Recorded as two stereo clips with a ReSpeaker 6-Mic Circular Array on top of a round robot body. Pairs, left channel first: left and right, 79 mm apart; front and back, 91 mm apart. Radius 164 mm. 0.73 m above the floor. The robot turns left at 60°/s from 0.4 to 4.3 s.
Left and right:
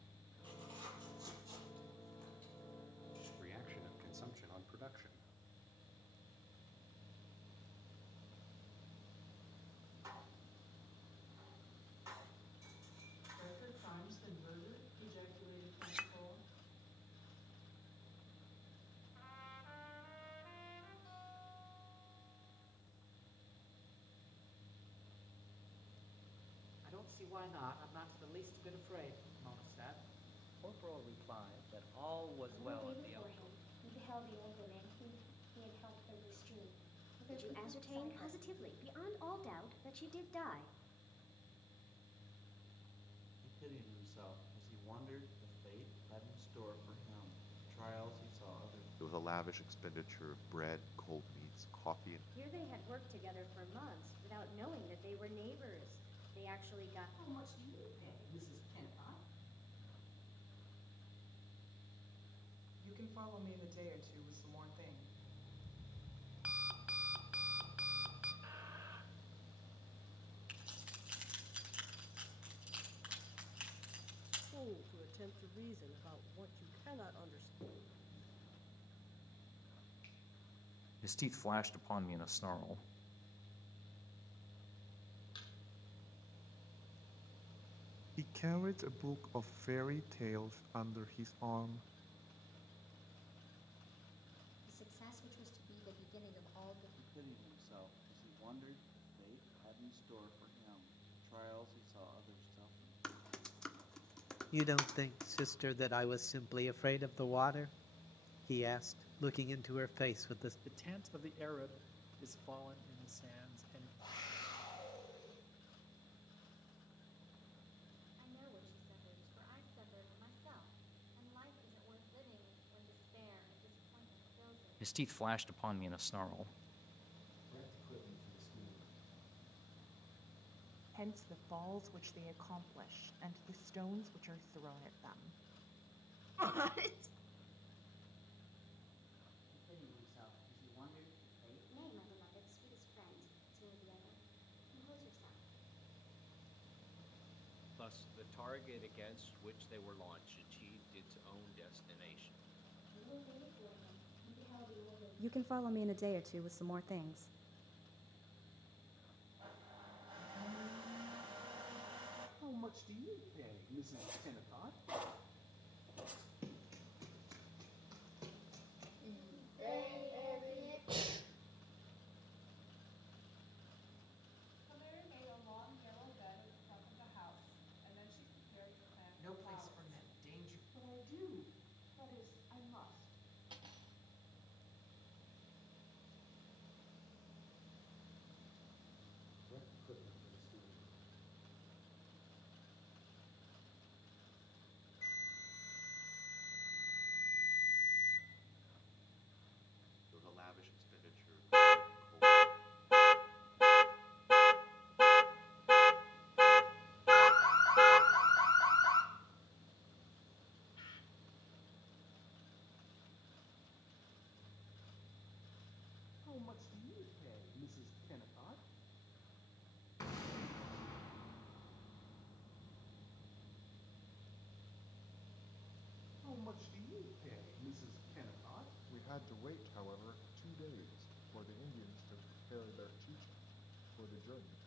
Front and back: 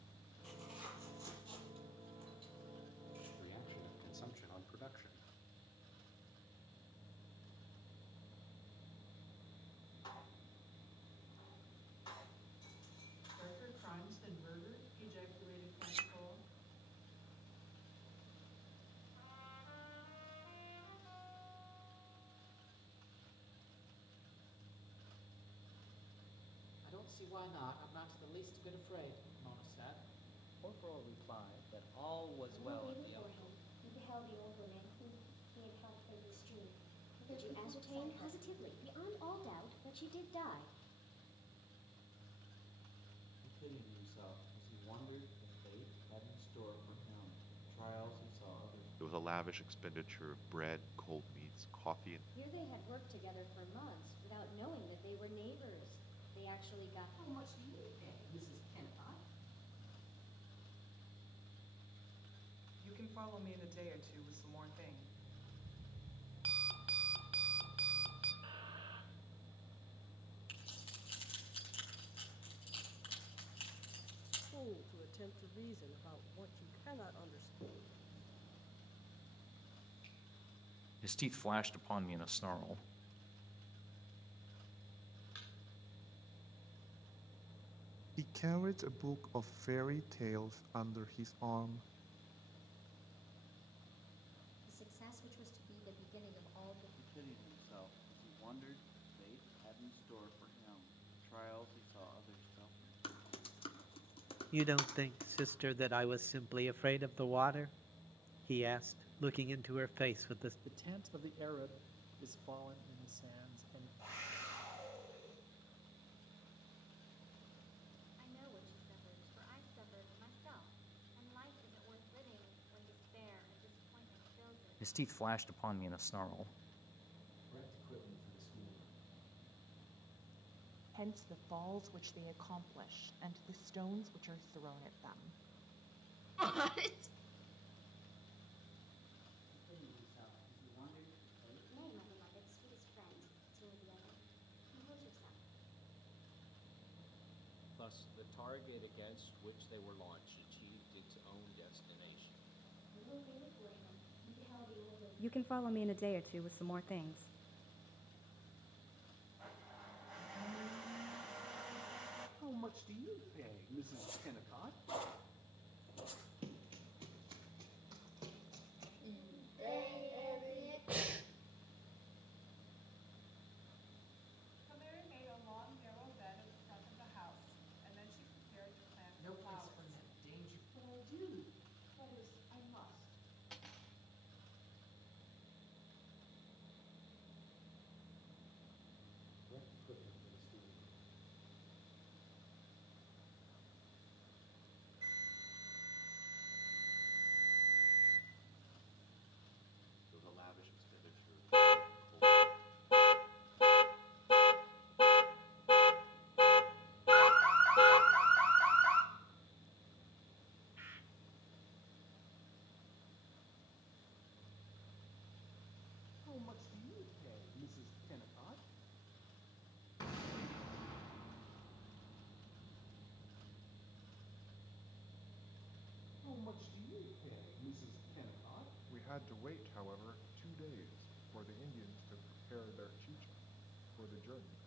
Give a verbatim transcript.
Reaction of consumption on production. Record crimes been murdered, ejaculated Pensacola. I don't see why not. I'm not the least bit afraid, Mona said. Corporal replied that all was well at the outpost. We beheld the old woman whom he had helped over the stream. Did you ascertain positively, beyond all doubt, that she did die? He pitied himself as he wondered if fate had in store for him the trials he saw others. It was a lavish expenditure of bread, cold meats, coffee, and... Here they had worked together for months without knowing that they were neighbors. They actually got... How much do you pay, Missus Kennicott? You can follow me in a day or two with some more things. Fool to attempt to reason about what you cannot understand. His teeth flashed upon me in a snarl. He carried a book of fairy tales under his arm. The success which was to be the beginning of all good. He pitied himself as he wondered if fate had in store for him the trials he saw others suffer. You don't think, sister, that I was simply afraid of the water? He asked, looking into her face with this. The tent of the Arab is fallen in the sands and... I know what she suffers, for I suffered myself, and life isn't worth living when despair and disappointment fills it. His teeth flashed upon me in a snarl. Direct equipment for the scheme. Hence the falls which they accomplish, and the stones which are thrown at them. What? He pitied himself as he wondered if fate... Nay, my beloved, sweetest friend, continued the other. Compose yourself. Thus, the target against which they were launched achieved its own destination. We will wait for him. We beheld the old lady. You can follow me in a day or two with some more things. How much do you pay, Missus Kennicott? Mary made a long yellow bed at the front of the house, and then she prepared to plant no the flowers. No place for men. Danger. But I do. That is, I must. Direct equipment for the scheme. It was a lavish expenditure. How much do you pay, Missus Kennicott? How much do you pay, Missus Kennicott? We had to wait, however, two days for the Indians to prepare their chicha for the journey.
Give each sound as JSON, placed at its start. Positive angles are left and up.
{"t": 0.4, "sound": "tearing paper", "azimuth_deg": -85, "distance_m": 6.0}
{"t": 3.4, "sound": "a man speaking", "azimuth_deg": 5, "distance_m": 2.0}
{"t": 10.0, "sound": "dishes clattering", "azimuth_deg": -40, "distance_m": 6.0}
{"t": 13.4, "sound": "a woman speaking", "azimuth_deg": 65, "distance_m": 7.0}
{"t": 15.8, "sound": "a clink", "azimuth_deg": -170, "distance_m": 0.7}
{"t": 19.1, "sound": "a trumpet", "azimuth_deg": 5, "distance_m": 6.0}
{"t": 21.1, "sound": "a guitar", "azimuth_deg": 70, "distance_m": 8.5}
{"t": 26.8, "sound": "a man speaking", "azimuth_deg": -25, "distance_m": 3.0}
{"t": 30.6, "sound": "a man speaking", "azimuth_deg": -30, "distance_m": 2.0}
{"t": 32.5, "sound": "a woman speaking", "azimuth_deg": 10, "distance_m": 6.0}
{"t": 37.3, "sound": "a woman speaking", "azimuth_deg": 10, "distance_m": 3.0}
{"t": 43.4, "sound": "a man speaking", "azimuth_deg": -5, "distance_m": 3.5}
{"t": 49.0, "sound": "a man speaking", "azimuth_deg": 105, "distance_m": 0.6}
{"t": 52.4, "sound": "a woman speaking", "azimuth_deg": -30, "distance_m": 2.5}
{"t": 57.2, "sound": "a man speaking", "azimuth_deg": 50, "distance_m": 8.0}
{"t": 62.8, "sound": "a woman speaking", "azimuth_deg": -105, "distance_m": 3.0}
{"t": 65.2, "sound": "an alarm clock", "azimuth_deg": -165, "distance_m": 1.4}
{"t": 68.4, "sound": "a squeak", "azimuth_deg": -145, "distance_m": 2.0}
{"t": 70.5, "sound": "keys jangling", "azimuth_deg": -15, "distance_m": 5.0}
{"t": 74.5, "sound": "a woman speaking", "azimuth_deg": -45, "distance_m": 1.3}
{"t": 77.6, "sound": "a finger snap", "azimuth_deg": 30, "distance_m": 6.5}
{"t": 81.0, "sound": "a man speaking", "azimuth_deg": 80, "distance_m": 0.9}
{"t": 85.3, "sound": "a thud", "azimuth_deg": 70, "distance_m": 7.0}
{"t": 88.2, "sound": "a man speaking", "azimuth_deg": -135, "distance_m": 0.6}
{"t": 94.7, "sound": "a woman speaking", "azimuth_deg": 55, "distance_m": 2.5}
{"t": 97.0, "sound": "a man speaking", "azimuth_deg": -70, "distance_m": 1.7}
{"t": 103.0, "sound": "typing on a keyboard", "azimuth_deg": 10, "distance_m": 1.5}
{"t": 104.5, "sound": "a man speaking", "azimuth_deg": 120, "distance_m": 0.5}
{"t": 110.7, "sound": "a man speaking", "azimuth_deg": -175, "distance_m": 1.0}
{"t": 114.0, "sound": "a scream", "azimuth_deg": 55, "distance_m": 4.0}
{"t": 118.2, "sound": "a woman speaking", "azimuth_deg": -105, "distance_m": 3.0}
{"t": 124.8, "sound": "a man speaking", "azimuth_deg": -5, "distance_m": 0.6}
{"t": 127.5, "sound": "a man speaking", "azimuth_deg": 40, "distance_m": 7.5}
{"t": 130.9, "sound": "a woman speaking", "azimuth_deg": -135, "distance_m": 0.9}
{"t": 136.4, "sound": "laughter", "azimuth_deg": -100, "distance_m": 0.9}
{"t": 139.5, "sound": "a man speaking", "azimuth_deg": 10, "distance_m": 5.0}
{"t": 141.7, "sound": "a woman speaking", "azimuth_deg": 45, "distance_m": 3.5}
{"t": 147.8, "sound": "a man speaking", "azimuth_deg": 15, "distance_m": 1.3}
{"t": 152.9, "sound": "a woman speaking", "azimuth_deg": 70, "distance_m": 9.0}
{"t": 155.2, "sound": "a woman speaking", "azimuth_deg": -65, "distance_m": 0.6}
{"t": 159.4, "sound": "a blender", "azimuth_deg": -95, "distance_m": 2.5}
{"t": 162.4, "sound": "a man speaking", "azimuth_deg": -105, "distance_m": 2.0}
{"t": 163.9, "sound": "a zipper", "azimuth_deg": -15, "distance_m": 5.5}
{"t": 166.4, "sound": "running footsteps", "azimuth_deg": -155, "distance_m": 1.0}
{"t": 169.0, "sound": "singing", "azimuth_deg": -130, "distance_m": 0.5}
{"t": 170.9, "sound": "breathing", "azimuth_deg": -105, "distance_m": 1.2}
{"t": 174.7, "sound": "a woman speaking", "azimuth_deg": 75, "distance_m": 6.5}
{"t": 179.2, "sound": "a woman speaking", "azimuth_deg": 5, "distance_m": 6.0}
{"t": 180.7, "sound": "a woman speaking", "azimuth_deg": 20, "distance_m": 6.0}
{"t": 183.5, "sound": "cutlery clinking", "azimuth_deg": -85, "distance_m": 1.6}
{"t": 189.5, "sound": "a man speaking", "azimuth_deg": 35, "distance_m": 3.5}
{"t": 195.0, "sound": "a flute", "azimuth_deg": 135, "distance_m": 1.1}
{"t": 200.1, "sound": "a man speaking", "azimuth_deg": -10, "distance_m": 3.0}
{"t": 201.5, "sound": "an alarm", "azimuth_deg": 0, "distance_m": 0.8}
{"t": 207.1, "sound": "an alarm", "azimuth_deg": 75, "distance_m": 3.0}
{"t": 210.8, "sound": "a bird", "azimuth_deg": 110, "distance_m": 1.4}
{"t": 216.2, "sound": "a man speaking", "azimuth_deg": 55, "distance_m": 1.8}
{"t": 220.0, "sound": "an explosion", "azimuth_deg": 45, "distance_m": 6.0}
{"t": 226.2, "sound": "a man speaking", "azimuth_deg": -5, "distance_m": 3.0}
{"t": 228.9, "sound": "a man speaking", "azimuth_deg": 70, "distance_m": 1.0}